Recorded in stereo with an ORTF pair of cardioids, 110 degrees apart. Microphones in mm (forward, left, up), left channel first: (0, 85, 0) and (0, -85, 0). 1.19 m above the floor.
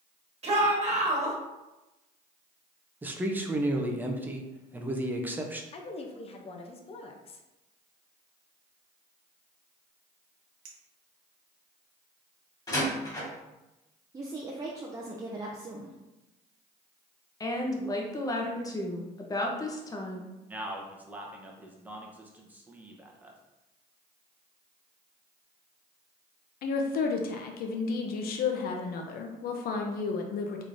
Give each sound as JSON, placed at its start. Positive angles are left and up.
{"t": 0.4, "sound": "a shout", "azimuth_deg": -40, "distance_m": 1.6}
{"t": 3.0, "sound": "a man speaking", "azimuth_deg": -10, "distance_m": 0.6}
{"t": 5.7, "sound": "a woman speaking", "azimuth_deg": 35, "distance_m": 0.6}
{"t": 10.7, "sound": "a clink", "azimuth_deg": -65, "distance_m": 0.9}
{"t": 12.7, "sound": "a door slam", "azimuth_deg": 20, "distance_m": 1.6}
{"t": 14.1, "sound": "a woman speaking", "azimuth_deg": -20, "distance_m": 0.5}
{"t": 17.4, "sound": "a woman speaking", "azimuth_deg": 20, "distance_m": 0.8}
{"t": 20.5, "sound": "a man speaking", "azimuth_deg": -10, "distance_m": 0.8}
{"t": 26.6, "sound": "a woman speaking", "azimuth_deg": 65, "distance_m": 0.6}